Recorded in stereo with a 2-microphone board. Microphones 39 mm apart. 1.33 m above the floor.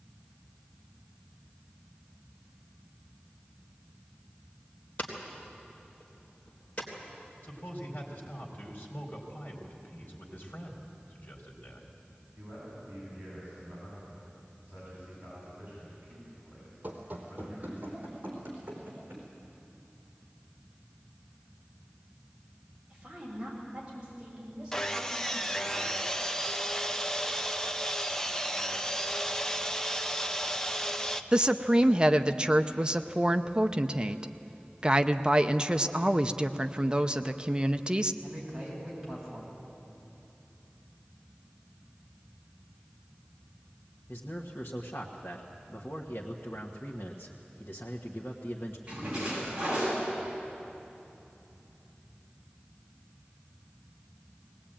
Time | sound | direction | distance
5.0 | hammering | 35° left (ahead or behind) | 3 m
7.4 | a man speaking | 50° left (ahead or behind) | 4 m
12.4 | a man speaking | 30° right (ahead or behind) | 9.5 m
16.8 | running footsteps | 45° right (ahead or behind) | 2.5 m
22.9 | a woman speaking | 20° right (ahead or behind) | 7 m
24.7 | sawing | 10° left (ahead or behind) | 0.7 m
31.3 | a woman speaking | 25° right (ahead or behind) | 0.7 m
38.2 | a man speaking | 10° right (ahead or behind) | 6.5 m
44.1 | a man speaking | 65° left (ahead or behind) | 1.4 m
48.9 | a splash | 25° right (ahead or behind) | 7.5 m